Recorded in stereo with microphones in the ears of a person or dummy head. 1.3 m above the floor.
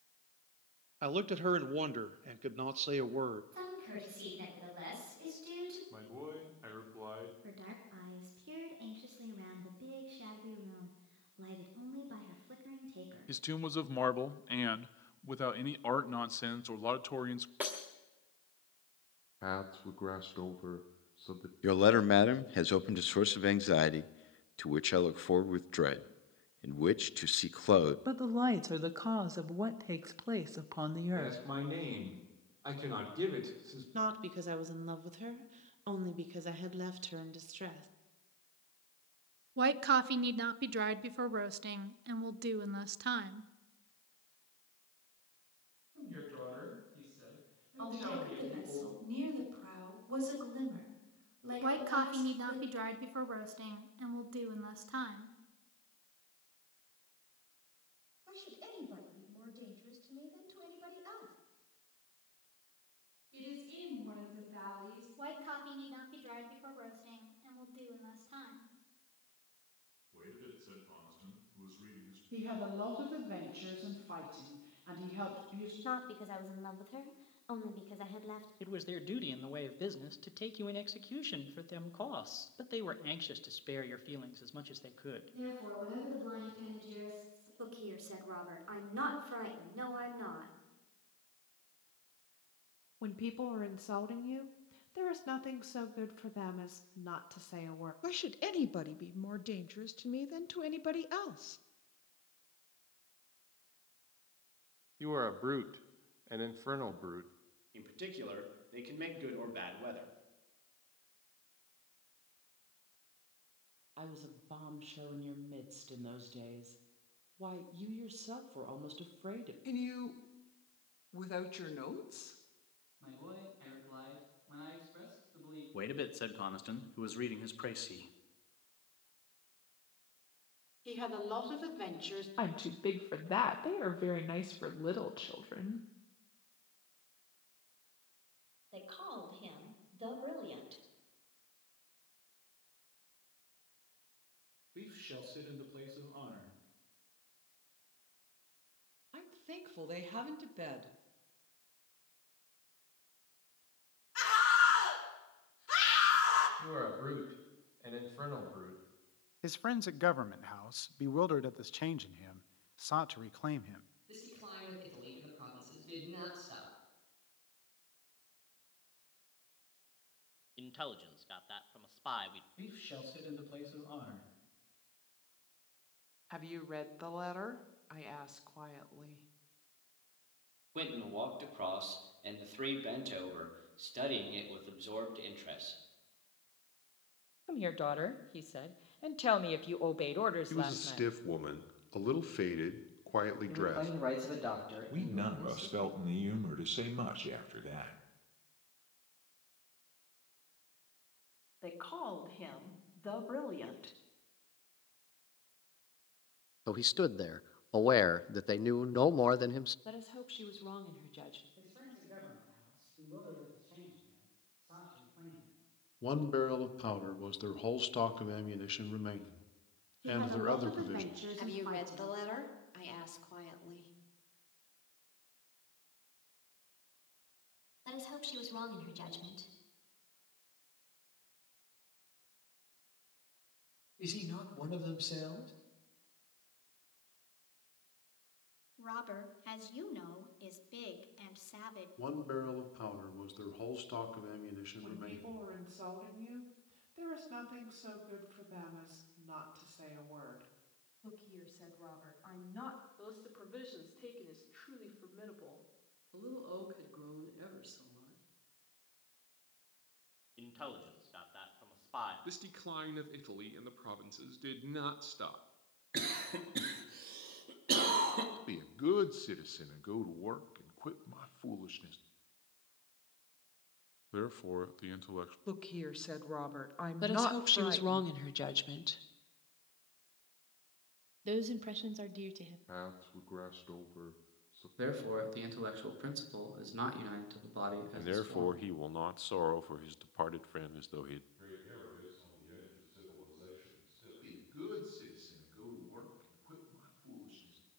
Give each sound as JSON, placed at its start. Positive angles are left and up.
{"t": 1.0, "sound": "a man speaking", "side_deg": -35, "distance_m": 0.7}
{"t": 3.5, "sound": "a woman speaking", "side_deg": -50, "distance_m": 9.0}
{"t": 5.9, "sound": "a man speaking", "side_deg": -20, "distance_m": 3.0}
{"t": 7.4, "sound": "a woman speaking", "side_deg": -60, "distance_m": 1.4}
{"t": 13.3, "sound": "a man speaking", "side_deg": 20, "distance_m": 0.6}
{"t": 17.6, "sound": "breaking glass", "side_deg": -5, "distance_m": 1.1}
{"t": 19.4, "sound": "a man speaking", "side_deg": 20, "distance_m": 0.8}
{"t": 21.6, "sound": "a man speaking", "side_deg": 60, "distance_m": 0.6}
{"t": 28.1, "sound": "a woman speaking", "side_deg": -15, "distance_m": 0.9}
{"t": 31.1, "sound": "a man speaking", "side_deg": -15, "distance_m": 4.0}
{"t": 33.9, "sound": "a woman speaking", "side_deg": -35, "distance_m": 1.1}
{"t": 39.6, "sound": "a woman speaking", "side_deg": -55, "distance_m": 0.6}
{"t": 46.0, "sound": "a woman speaking", "side_deg": -85, "distance_m": 9.5}
{"t": 47.8, "sound": "a woman speaking", "side_deg": -85, "distance_m": 5.0}
{"t": 51.6, "sound": "a woman speaking", "side_deg": -70, "distance_m": 1.5}
{"t": 58.3, "sound": "a woman speaking", "side_deg": -15, "distance_m": 7.0}
{"t": 63.3, "sound": "a woman speaking", "side_deg": -70, "distance_m": 8.5}
{"t": 65.2, "sound": "a woman speaking", "side_deg": -30, "distance_m": 3.5}
{"t": 70.1, "sound": "a man speaking", "side_deg": -65, "distance_m": 5.5}
{"t": 72.3, "sound": "a woman speaking", "side_deg": -55, "distance_m": 2.5}
{"t": 75.8, "sound": "a woman speaking", "side_deg": 30, "distance_m": 2.0}
{"t": 78.6, "sound": "a man speaking", "side_deg": 20, "distance_m": 1.5}
{"t": 85.3, "sound": "a woman speaking", "side_deg": -75, "distance_m": 8.0}
{"t": 87.6, "sound": "a woman speaking", "side_deg": -85, "distance_m": 3.0}
{"t": 93.0, "sound": "a woman speaking", "side_deg": 85, "distance_m": 0.9}
{"t": 98.0, "sound": "a woman speaking", "side_deg": 55, "distance_m": 0.6}
{"t": 105.0, "sound": "a man speaking", "side_deg": -15, "distance_m": 0.8}
{"t": 107.7, "sound": "a man speaking", "side_deg": -50, "distance_m": 3.0}
{"t": 114.0, "sound": "a woman speaking", "side_deg": -30, "distance_m": 1.5}
{"t": 119.7, "sound": "a woman speaking", "side_deg": 50, "distance_m": 1.9}
{"t": 123.0, "sound": "a man speaking", "side_deg": -60, "distance_m": 7.5}
{"t": 125.7, "sound": "a man speaking", "side_deg": 45, "distance_m": 1.5}
{"t": 130.8, "sound": "a woman speaking", "side_deg": 10, "distance_m": 4.0}
{"t": 132.4, "sound": "a woman speaking", "side_deg": 20, "distance_m": 1.0}
{"t": 138.7, "sound": "a woman speaking", "side_deg": -30, "distance_m": 5.0}
{"t": 144.8, "sound": "a man speaking", "side_deg": -55, "distance_m": 3.0}
{"t": 149.1, "sound": "a woman speaking", "side_deg": -35, "distance_m": 1.4}
{"t": 154.2, "sound": "a scream", "side_deg": 85, "distance_m": 4.0}
{"t": 156.6, "sound": "a man speaking", "side_deg": -10, "distance_m": 6.5}
{"t": 159.4, "sound": "a man speaking", "side_deg": 70, "distance_m": 0.5}
{"t": 164.1, "sound": "a man speaking", "side_deg": -35, "distance_m": 7.5}
{"t": 170.6, "sound": "a man speaking", "side_deg": 5, "distance_m": 1.0}
{"t": 172.6, "sound": "a man speaking", "side_deg": 20, "distance_m": 6.0}
{"t": 176.3, "sound": "a woman speaking", "side_deg": -5, "distance_m": 1.2}
{"t": 180.8, "sound": "a man speaking", "side_deg": -40, "distance_m": 3.5}
{"t": 187.5, "sound": "a woman speaking", "side_deg": 25, "distance_m": 1.1}
{"t": 190.5, "sound": "a man speaking", "side_deg": 45, "distance_m": 1.3}
{"t": 193.5, "sound": "a man speaking", "side_deg": -5, "distance_m": 2.0}
{"t": 194.9, "sound": "a man speaking", "side_deg": -35, "distance_m": 1.3}
{"t": 201.6, "sound": "a woman speaking", "side_deg": 5, "distance_m": 2.5}
{"t": 206.7, "sound": "a man speaking", "side_deg": 25, "distance_m": 0.5}
{"t": 209.8, "sound": "a woman speaking", "side_deg": 25, "distance_m": 1.6}
{"t": 211.6, "sound": "a man speaking", "side_deg": -35, "distance_m": 6.0}
{"t": 216.0, "sound": "a man speaking", "side_deg": 35, "distance_m": 1.7}
{"t": 220.0, "sound": "a woman speaking", "side_deg": -65, "distance_m": 1.3}
{"t": 221.4, "sound": "a woman speaking", "side_deg": 55, "distance_m": 3.0}
{"t": 227.8, "sound": "a woman speaking", "side_deg": 85, "distance_m": 6.0}
{"t": 234.0, "sound": "a man speaking", "side_deg": 60, "distance_m": 4.5}
{"t": 238.8, "sound": "a woman speaking", "side_deg": 75, "distance_m": 2.0}
{"t": 242.0, "sound": "a man speaking", "side_deg": 75, "distance_m": 2.5}
{"t": 244.8, "sound": "a woman speaking", "side_deg": -35, "distance_m": 3.0}
{"t": 251.0, "sound": "a woman speaking", "side_deg": 15, "distance_m": 8.0}
{"t": 253.0, "sound": "a woman speaking", "side_deg": 0, "distance_m": 3.0}
{"t": 256.1, "sound": "a woman speaking", "side_deg": -85, "distance_m": 2.5}
{"t": 260.4, "sound": "a man speaking", "side_deg": -5, "distance_m": 2.0}
{"t": 262.2, "sound": "a man speaking", "side_deg": -60, "distance_m": 0.8}
{"t": 265.9, "sound": "a cough", "side_deg": -50, "distance_m": 2.5}
{"t": 268.5, "sound": "a man speaking", "side_deg": 40, "distance_m": 0.9}
{"t": 274.1, "sound": "a man speaking", "side_deg": 70, "distance_m": 0.7}
{"t": 275.5, "sound": "a woman speaking", "side_deg": 10, "distance_m": 1.6}
{"t": 277.0, "sound": "a woman speaking", "side_deg": 25, "distance_m": 1.3}
{"t": 281.2, "sound": "a woman speaking", "side_deg": -35, "distance_m": 1.1}
{"t": 282.7, "sound": "a man speaking", "side_deg": 20, "distance_m": 1.3}
{"t": 284.8, "sound": "a man speaking", "side_deg": -65, "distance_m": 2.0}
{"t": 287.9, "sound": "a man speaking", "side_deg": 60, "distance_m": 0.6}
{"t": 291.4, "sound": "a man speaking", "side_deg": -30, "distance_m": 6.5}
{"t": 294.2, "sound": "a man speaking", "side_deg": -80, "distance_m": 9.5}